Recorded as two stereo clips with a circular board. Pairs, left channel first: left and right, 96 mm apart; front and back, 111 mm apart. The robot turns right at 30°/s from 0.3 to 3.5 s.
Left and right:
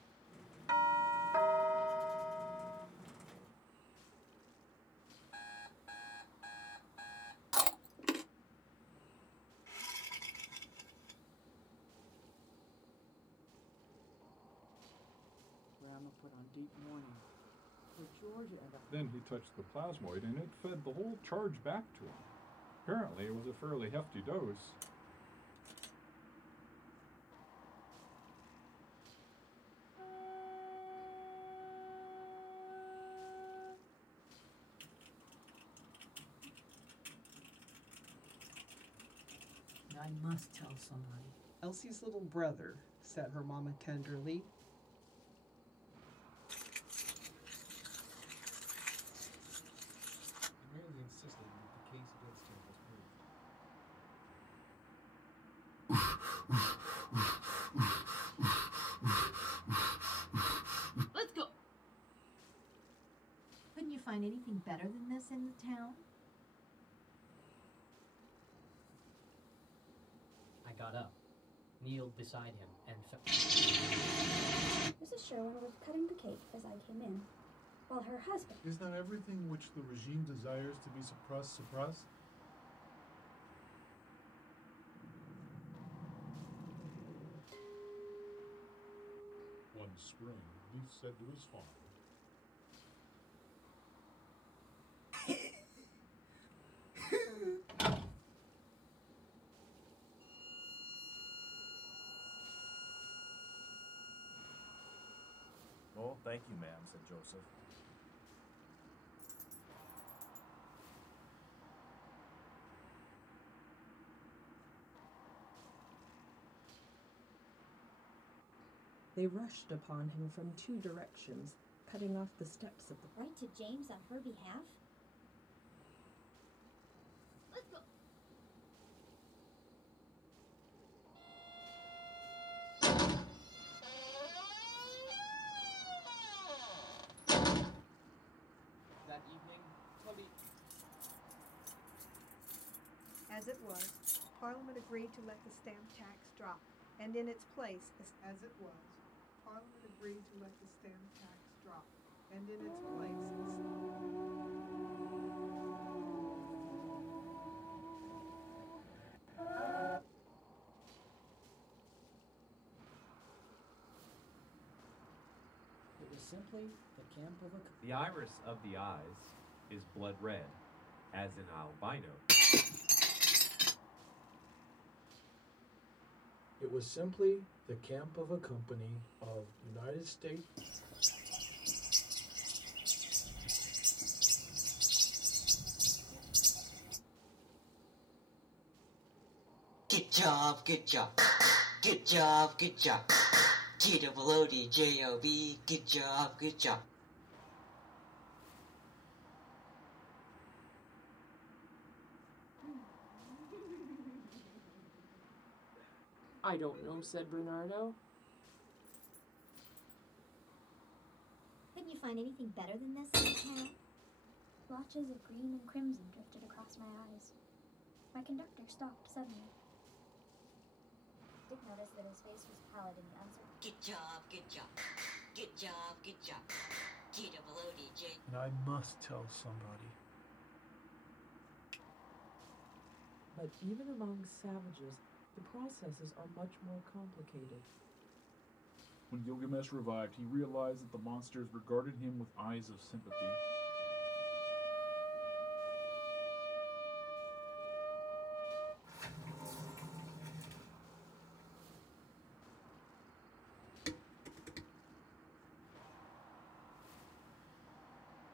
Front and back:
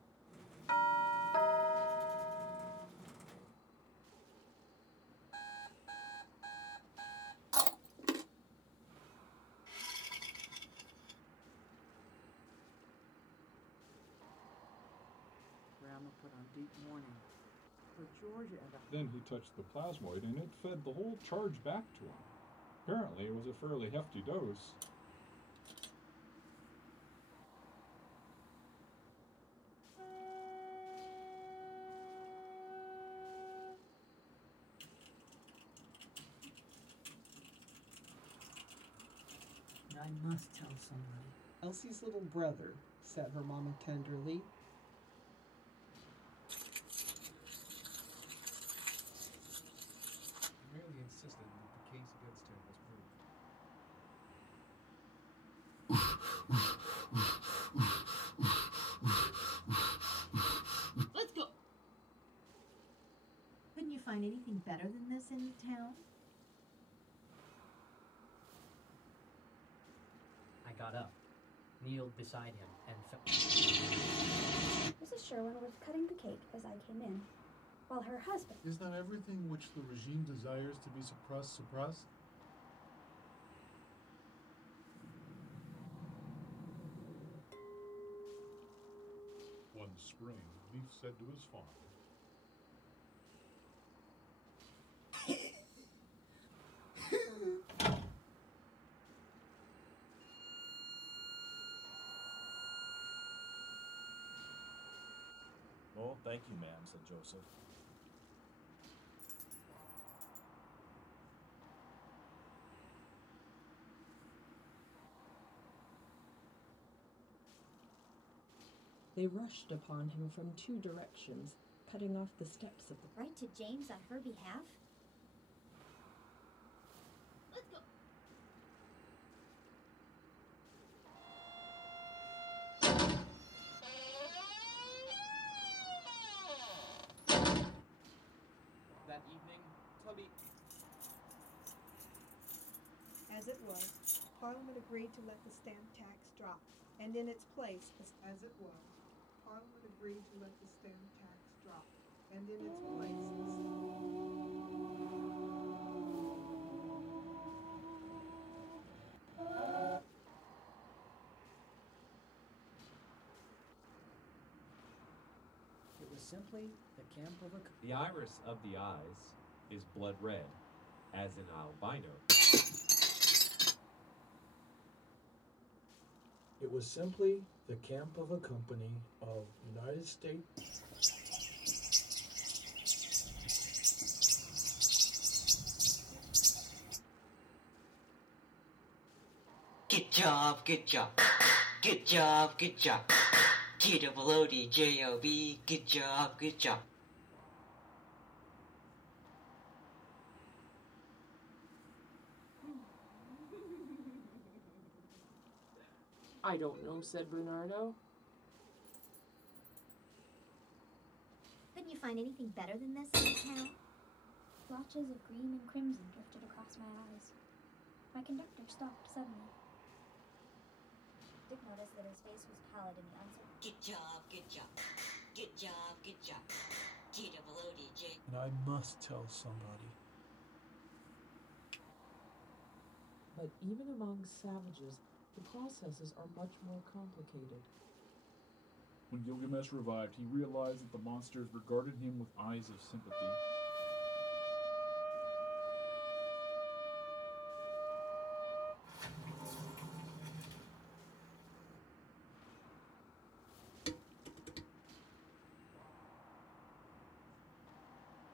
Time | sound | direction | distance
0.7 | a doorbell | 50° right | 0.7 m
5.3 | an alarm clock | 30° left | 0.9 m
7.5 | chewing | 175° right | 0.6 m
9.7 | a whoosh | 35° left | 1.0 m
15.8 | a woman speaking | 65° left | 0.6 m
18.9 | a man speaking | 20° right | 0.7 m
24.8 | a camera shutter | 145° right | 0.6 m
30.0 | a flute | 75° left | 0.6 m
34.8 | typing on a keyboard | 20° right | 1.2 m
39.9 | a man speaking | straight ahead | 1.4 m
41.6 | a woman speaking | 175° left | 0.8 m
46.5 | keys jangling | 170° left | 0.6 m
50.6 | a man speaking | 75° right | 1.3 m
55.9 | breathing | 25° right | 1.0 m
61.1 | a woman speaking | 165° right | 0.6 m
63.8 | a woman speaking | 10° right | 1.6 m
70.6 | a man speaking | 70° right | 1.3 m
73.3 | a bird | 5° left | 1.0 m
75.0 | a woman speaking | 70° right | 1.3 m
78.6 | a man speaking | 30° left | 1.0 m
85.0 | breathing | 30° left | 0.6 m
87.5 | a clink | 50° left | 0.5 m
89.7 | a man speaking | 75° left | 0.9 m
95.1 | a gasp | 35° right | 1.1 m
97.7 | a door slam | 20° right | 1.4 m
100.2 | a violin | 80° left | 0.9 m
105.9 | a man speaking | 155° left | 0.6 m
109.2 | a dropped coin | 90° right | 0.9 m
119.2 | a woman speaking | 30° right | 0.6 m
123.2 | a woman speaking | 90° right | 1.0 m
127.5 | a woman speaking | 20° left | 1.0 m
131.2 | a violin | 120° right | 0.5 m
132.8 | a door slam | 45° left | 0.6 m
139.1 | a man speaking | 115° right | 0.7 m
140.4 | keys jangling | 5° right | 1.3 m
143.3 | a woman speaking | 10° left | 0.7 m
148.2 | a woman speaking | straight ahead | 1.3 m
152.6 | singing | 160° left | 0.7 m
166.0 | a man speaking | 90° right | 0.6 m
167.8 | a man speaking | 20° right | 1.0 m
172.3 | breaking glass | 20° right | 1.4 m
176.6 | a man speaking | 10° right | 1.2 m
180.6 | a bird | 130° right | 0.8 m
189.9 | singing | 70° right | 0.6 m
202.6 | laughter | 15° left | 1.1 m
206.4 | a woman speaking | 50° left | 0.7 m
208.8 | a dropped coin | 10° right | 1.7 m
211.8 | a woman speaking | 85° right | 1.0 m
213.1 | breaking glass | 130° right | 0.9 m
214.7 | a woman speaking | 135° right | 0.8 m
221.5 | a woman speaking | 135° right | 0.8 m
223.6 | singing | 10° right | 0.7 m
228.3 | a man speaking | 165° left | 0.6 m
231.7 | a finger snap | 40° right | 1.1 m
233.3 | a woman speaking | 25° right | 0.7 m
239.1 | a man speaking | 10° left | 0.6 m
243.1 | a trumpet | 40° left | 0.9 m
248.8 | a sliding door | 135° right | 0.8 m
253.9 | dishes clattering | 30° right | 1.2 m